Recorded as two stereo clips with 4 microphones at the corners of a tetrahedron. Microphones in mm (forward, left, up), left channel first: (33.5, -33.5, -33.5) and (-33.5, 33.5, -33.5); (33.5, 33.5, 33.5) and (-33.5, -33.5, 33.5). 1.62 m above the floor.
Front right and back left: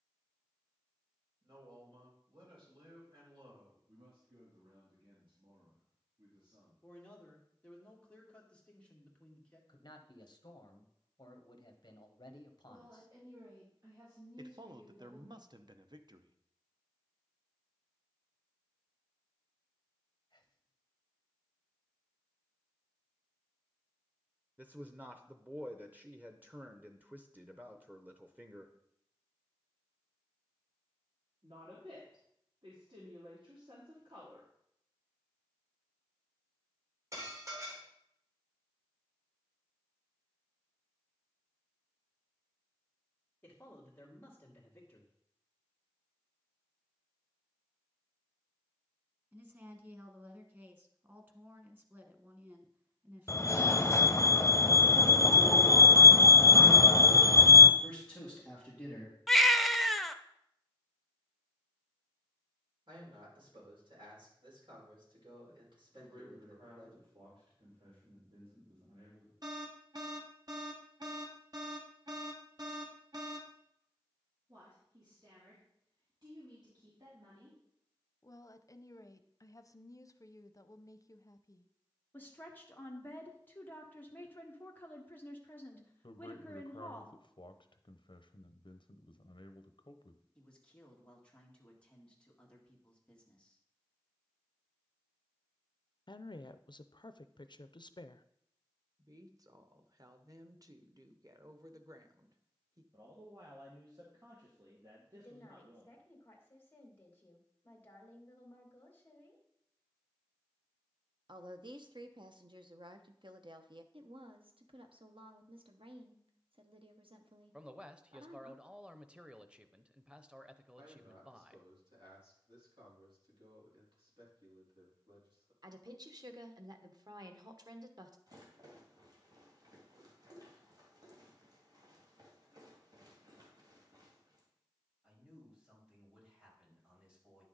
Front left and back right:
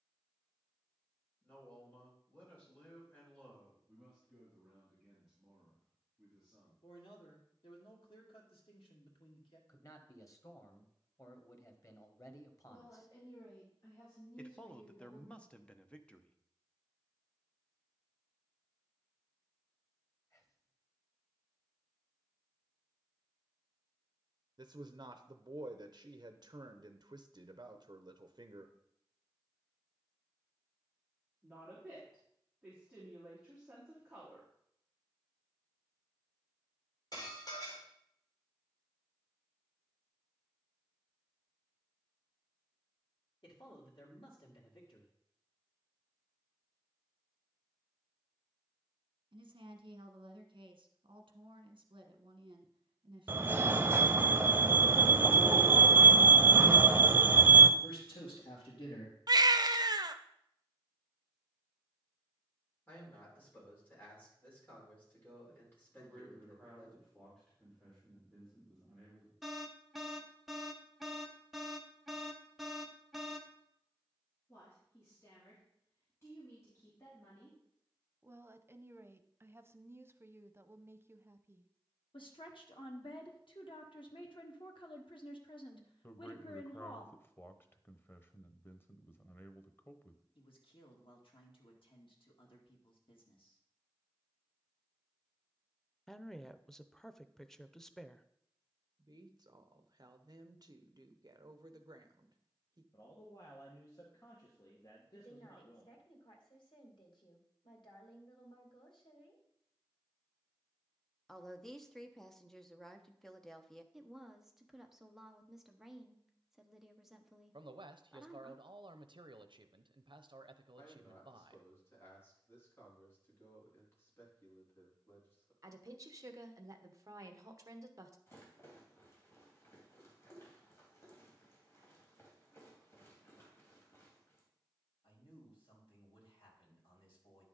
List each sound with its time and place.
1.4 s a man speaking: 115° left, 5.5 m
3.9 s a man speaking: 135° left, 3 m
6.8 s a man speaking: 35° left, 2.5 m
9.7 s a man speaking: 5° right, 1.3 m
12.6 s a woman speaking: 85° left, 6 m
14.4 s a man speaking: 120° left, 0.7 m
20.3 s whispering: 10° right, 1.2 m
24.6 s a man speaking: 155° right, 0.7 m
31.4 s a woman speaking: 140° left, 3 m
37.1 s dishes clattering: 85° left, 3.5 m
43.4 s a man speaking: 30° left, 2 m
49.3 s a woman speaking: 160° right, 1.3 m
53.3 s a fire alarm: 80° right, 0.6 m
57.8 s a man speaking: 45° left, 2.5 m
59.3 s a baby crying: 130° right, 0.5 m
62.9 s a man speaking: 115° left, 6 m
65.9 s a man speaking: 130° left, 4.5 m
69.4 s an alarm: 135° left, 1.1 m
74.5 s a woman speaking: 105° left, 3 m
78.2 s a woman speaking: 80° right, 0.6 m
82.1 s a woman speaking: 25° left, 1.4 m
86.0 s a man speaking: 20° right, 0.9 m
90.3 s a man speaking: 35° left, 2 m
96.1 s a woman speaking: 40° right, 0.5 m
99.0 s a woman speaking: 175° right, 1.0 m
102.9 s a man speaking: 95° left, 1.4 m
105.1 s a woman speaking: 20° left, 2.5 m
111.3 s a woman speaking: 130° left, 0.8 m
113.9 s a woman speaking: 140° left, 1.1 m
117.5 s a man speaking: 145° right, 0.7 m
120.8 s a man speaking: 110° left, 3.5 m
125.6 s a woman speaking: 175° left, 1.0 m
128.3 s a rattle: 105° left, 3 m
135.0 s a man speaking: 60° left, 4 m